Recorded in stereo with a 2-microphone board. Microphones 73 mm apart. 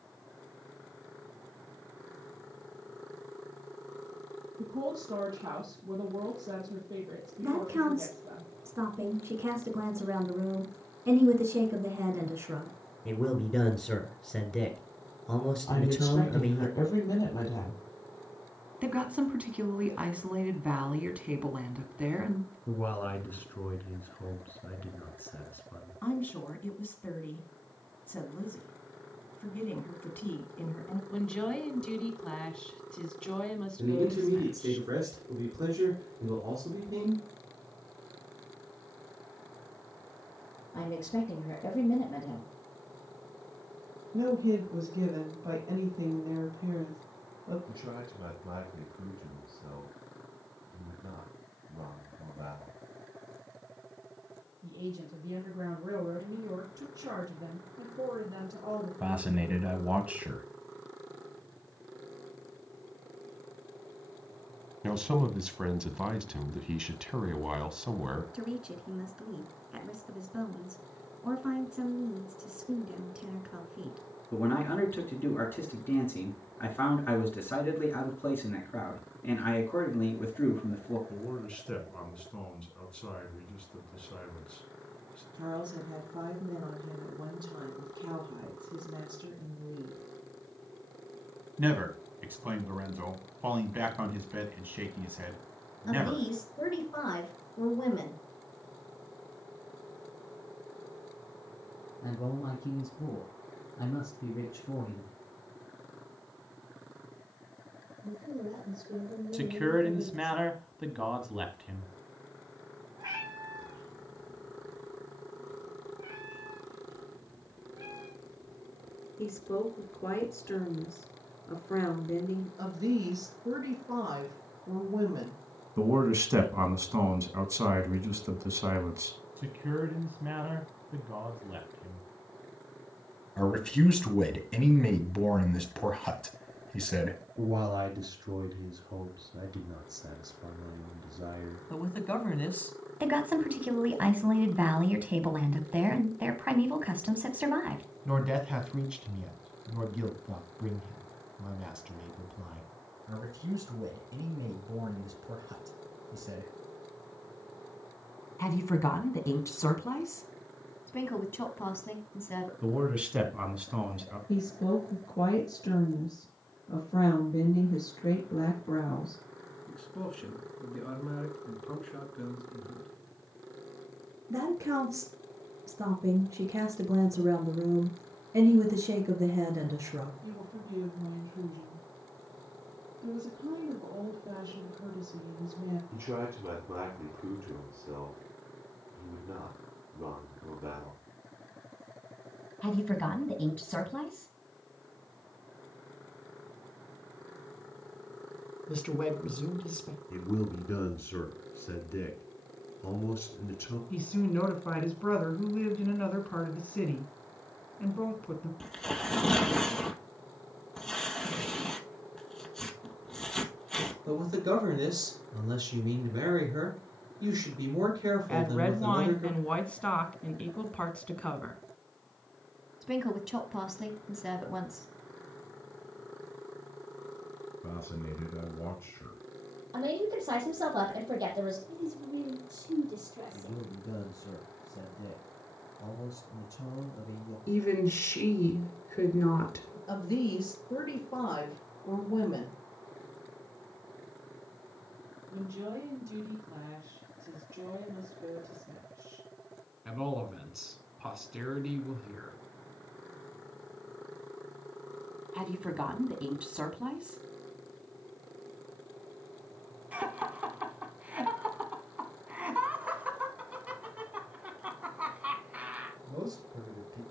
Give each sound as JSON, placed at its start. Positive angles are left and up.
{"t": 4.6, "sound": "a woman speaking", "side_deg": -55, "distance_m": 6.0}
{"t": 7.4, "sound": "a woman speaking", "side_deg": -35, "distance_m": 3.0}
{"t": 13.1, "sound": "a man speaking", "side_deg": 15, "distance_m": 1.7}
{"t": 15.7, "sound": "a woman speaking", "side_deg": 55, "distance_m": 4.5}
{"t": 18.8, "sound": "a woman speaking", "side_deg": -20, "distance_m": 1.4}
{"t": 22.7, "sound": "a man speaking", "side_deg": 30, "distance_m": 2.0}
{"t": 26.0, "sound": "a woman speaking", "side_deg": 25, "distance_m": 1.7}
{"t": 31.1, "sound": "a woman speaking", "side_deg": 10, "distance_m": 1.8}
{"t": 33.8, "sound": "a man speaking", "side_deg": -60, "distance_m": 2.5}
{"t": 40.7, "sound": "a woman speaking", "side_deg": 45, "distance_m": 3.0}
{"t": 44.1, "sound": "a woman speaking", "side_deg": -50, "distance_m": 5.5}
{"t": 47.7, "sound": "a man speaking", "side_deg": -75, "distance_m": 6.5}
{"t": 54.6, "sound": "a woman speaking", "side_deg": -55, "distance_m": 5.0}
{"t": 59.0, "sound": "a man speaking", "side_deg": -20, "distance_m": 1.0}
{"t": 64.8, "sound": "a man speaking", "side_deg": -10, "distance_m": 1.0}
{"t": 68.3, "sound": "a woman speaking", "side_deg": -10, "distance_m": 2.0}
{"t": 74.3, "sound": "a man speaking", "side_deg": 35, "distance_m": 3.0}
{"t": 81.1, "sound": "a man speaking", "side_deg": 15, "distance_m": 2.5}
{"t": 85.3, "sound": "a woman speaking", "side_deg": -75, "distance_m": 6.5}
{"t": 91.6, "sound": "a man speaking", "side_deg": -25, "distance_m": 1.6}
{"t": 95.9, "sound": "a woman speaking", "side_deg": 65, "distance_m": 3.0}
{"t": 102.0, "sound": "a man speaking", "side_deg": 50, "distance_m": 2.5}
{"t": 108.0, "sound": "a woman speaking", "side_deg": -70, "distance_m": 4.0}
{"t": 109.3, "sound": "a man speaking", "side_deg": -10, "distance_m": 1.4}
{"t": 113.0, "sound": "a cat meowing", "side_deg": -70, "distance_m": 5.0}
{"t": 119.2, "sound": "a woman speaking", "side_deg": 40, "distance_m": 2.5}
{"t": 122.6, "sound": "a woman speaking", "side_deg": -55, "distance_m": 3.5}
{"t": 125.8, "sound": "a man speaking", "side_deg": -45, "distance_m": 1.6}
{"t": 129.4, "sound": "a man speaking", "side_deg": -30, "distance_m": 1.2}
{"t": 133.4, "sound": "a man speaking", "side_deg": 10, "distance_m": 1.6}
{"t": 137.4, "sound": "a man speaking", "side_deg": -65, "distance_m": 3.0}
{"t": 141.7, "sound": "a man speaking", "side_deg": 25, "distance_m": 1.2}
{"t": 143.0, "sound": "a woman speaking", "side_deg": -20, "distance_m": 1.3}
{"t": 148.1, "sound": "a man speaking", "side_deg": -10, "distance_m": 2.0}
{"t": 153.1, "sound": "a man speaking", "side_deg": -55, "distance_m": 2.5}
{"t": 158.4, "sound": "a woman speaking", "side_deg": 45, "distance_m": 1.7}
{"t": 160.9, "sound": "a woman speaking", "side_deg": 35, "distance_m": 1.4}
{"t": 162.6, "sound": "a man speaking", "side_deg": -15, "distance_m": 2.0}
{"t": 164.3, "sound": "a woman speaking", "side_deg": 65, "distance_m": 3.0}
{"t": 169.7, "sound": "a man speaking", "side_deg": 10, "distance_m": 2.5}
{"t": 174.3, "sound": "a woman speaking", "side_deg": -45, "distance_m": 2.5}
{"t": 180.2, "sound": "a woman speaking", "side_deg": -60, "distance_m": 5.5}
{"t": 185.9, "sound": "a man speaking", "side_deg": -30, "distance_m": 4.0}
{"t": 192.6, "sound": "a woman speaking", "side_deg": 25, "distance_m": 1.8}
{"t": 198.7, "sound": "a man speaking", "side_deg": 15, "distance_m": 1.8}
{"t": 200.1, "sound": "a man speaking", "side_deg": 35, "distance_m": 2.0}
{"t": 203.9, "sound": "a woman speaking", "side_deg": 20, "distance_m": 2.5}
{"t": 208.6, "sound": "tearing paper", "side_deg": 5, "distance_m": 0.8}
{"t": 214.1, "sound": "a man speaking", "side_deg": -65, "distance_m": 3.5}
{"t": 218.3, "sound": "a woman speaking", "side_deg": 20, "distance_m": 1.4}
{"t": 222.8, "sound": "a woman speaking", "side_deg": -5, "distance_m": 1.1}
{"t": 227.6, "sound": "a man speaking", "side_deg": 35, "distance_m": 3.0}
{"t": 229.7, "sound": "a woman speaking", "side_deg": -60, "distance_m": 6.0}
{"t": 231.7, "sound": "a woman speaking", "side_deg": -65, "distance_m": 5.5}
{"t": 233.3, "sound": "a man speaking", "side_deg": 50, "distance_m": 4.0}
{"t": 237.5, "sound": "a woman speaking", "side_deg": 45, "distance_m": 2.5}
{"t": 239.9, "sound": "a woman speaking", "side_deg": 65, "distance_m": 4.0}
{"t": 245.3, "sound": "a woman speaking", "side_deg": -40, "distance_m": 5.0}
{"t": 249.8, "sound": "a man speaking", "side_deg": -5, "distance_m": 2.5}
{"t": 255.3, "sound": "a woman speaking", "side_deg": -15, "distance_m": 1.7}
{"t": 259.9, "sound": "laughter", "side_deg": -20, "distance_m": 1.4}
{"t": 266.1, "sound": "a man speaking", "side_deg": -70, "distance_m": 2.5}